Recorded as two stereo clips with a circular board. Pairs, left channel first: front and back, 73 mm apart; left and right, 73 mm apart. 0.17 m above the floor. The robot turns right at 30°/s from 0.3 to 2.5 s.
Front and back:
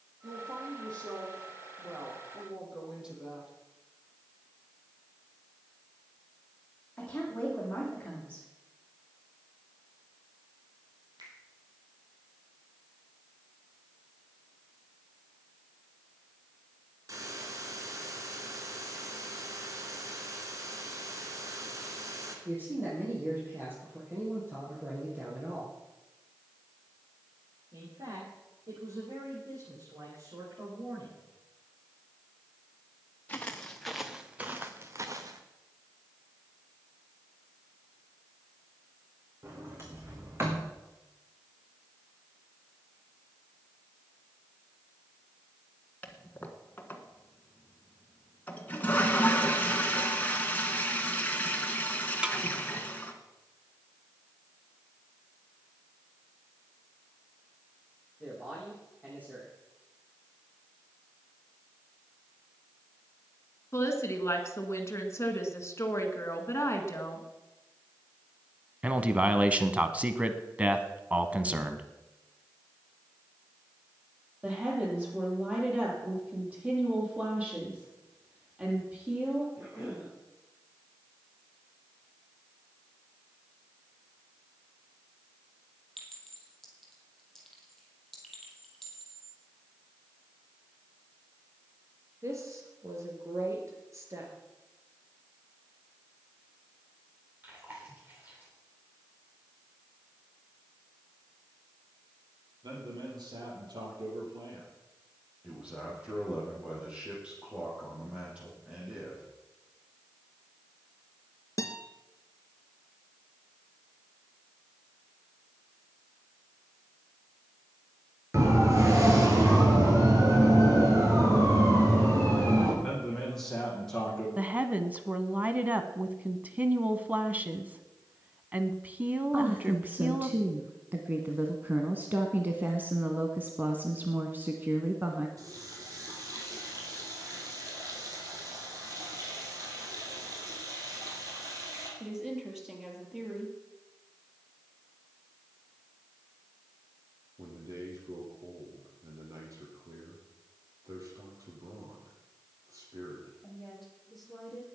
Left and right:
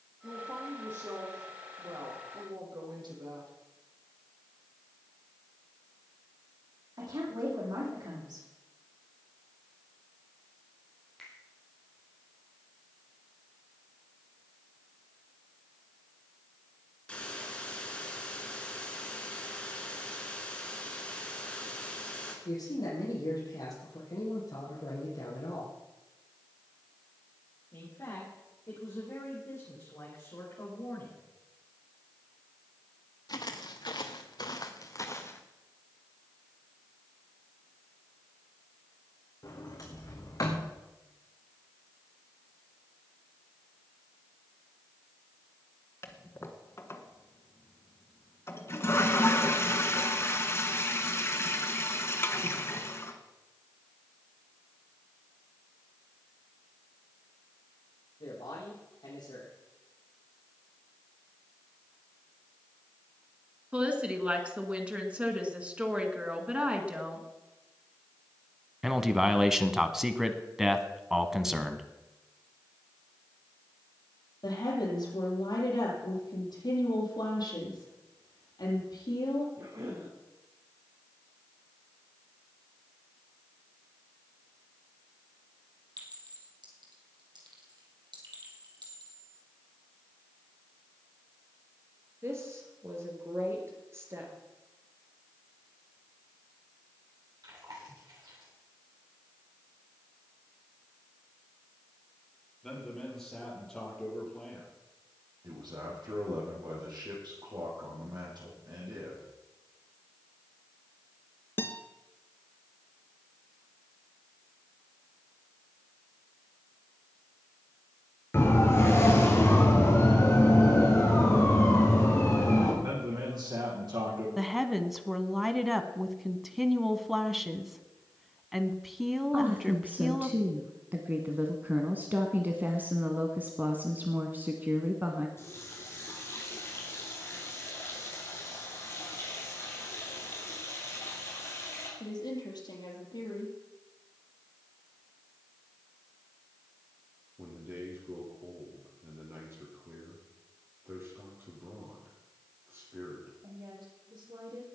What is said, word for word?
you'll find yourself, well, we won't go into that. I can't wait when Martha comes. We have seen that many years passed before anyone thought of writing it down at all. In fact, it was a very businesslike sort of warning. Their body and this earth. Felicity likes the winter and so does the story girl, but I don't. Penalty violation, top secret, death, all concerned. The heavens were lighted up with continual flashes, and peal This was a great step. Then the men sat and talked over a plan. It was after eleven by the ship's clock on the mantel, and if... Then the men sat and talked over... The heavens were lighted up with continual flashes, and peal I after think peal so of... too, agreed the little colonel, stopping to fasten the locust blossoms more securely behind. It is interesting as a theory. When the days grow cold and the nights are clear, their stalks are broad, the spirit. And yet, the slightest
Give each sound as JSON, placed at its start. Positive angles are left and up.
{"t": 0.2, "sound": "a woman speaking", "azimuth_deg": -165, "distance_m": 6.0}
{"t": 7.0, "sound": "a woman speaking", "azimuth_deg": -75, "distance_m": 7.0}
{"t": 11.2, "sound": "a finger snap", "azimuth_deg": 175, "distance_m": 4.5}
{"t": 17.1, "sound": "a hiss", "azimuth_deg": 160, "distance_m": 2.5}
{"t": 22.4, "sound": "a man speaking", "azimuth_deg": 120, "distance_m": 5.0}
{"t": 27.7, "sound": "a man speaking", "azimuth_deg": 140, "distance_m": 8.5}
{"t": 33.3, "sound": "footsteps", "azimuth_deg": 70, "distance_m": 2.0}
{"t": 39.4, "sound": "a sliding door", "azimuth_deg": 125, "distance_m": 3.5}
{"t": 46.0, "sound": "a toilet flushing", "azimuth_deg": 55, "distance_m": 1.5}
{"t": 52.2, "sound": "a snare drum", "azimuth_deg": 115, "distance_m": 0.7}
{"t": 58.2, "sound": "a man speaking", "azimuth_deg": 115, "distance_m": 6.0}
{"t": 63.7, "sound": "a woman speaking", "azimuth_deg": -25, "distance_m": 1.9}
{"t": 68.8, "sound": "a man speaking", "azimuth_deg": -160, "distance_m": 1.0}
{"t": 74.4, "sound": "a woman speaking", "azimuth_deg": 105, "distance_m": 6.0}
{"t": 79.5, "sound": "a cough", "azimuth_deg": -110, "distance_m": 8.5}
{"t": 86.0, "sound": "a clink", "azimuth_deg": -85, "distance_m": 4.0}
{"t": 92.2, "sound": "a woman speaking", "azimuth_deg": -140, "distance_m": 3.5}
{"t": 97.4, "sound": "chewing", "azimuth_deg": -115, "distance_m": 9.0}
{"t": 102.6, "sound": "a man speaking", "azimuth_deg": 175, "distance_m": 6.0}
{"t": 105.4, "sound": "a man speaking", "azimuth_deg": -105, "distance_m": 7.0}
{"t": 111.6, "sound": "a guitar", "azimuth_deg": 35, "distance_m": 1.3}
{"t": 118.3, "sound": "a siren", "azimuth_deg": 140, "distance_m": 3.0}
{"t": 122.8, "sound": "a man speaking", "azimuth_deg": -85, "distance_m": 6.0}
{"t": 124.4, "sound": "a woman speaking", "azimuth_deg": -175, "distance_m": 1.0}
{"t": 129.3, "sound": "a woman speaking", "azimuth_deg": -135, "distance_m": 1.2}
{"t": 135.4, "sound": "a running tap", "azimuth_deg": 145, "distance_m": 4.0}
{"t": 142.0, "sound": "a woman speaking", "azimuth_deg": 95, "distance_m": 3.5}
{"t": 147.4, "sound": "a man speaking", "azimuth_deg": -145, "distance_m": 6.0}
{"t": 153.4, "sound": "a woman speaking", "azimuth_deg": -90, "distance_m": 5.5}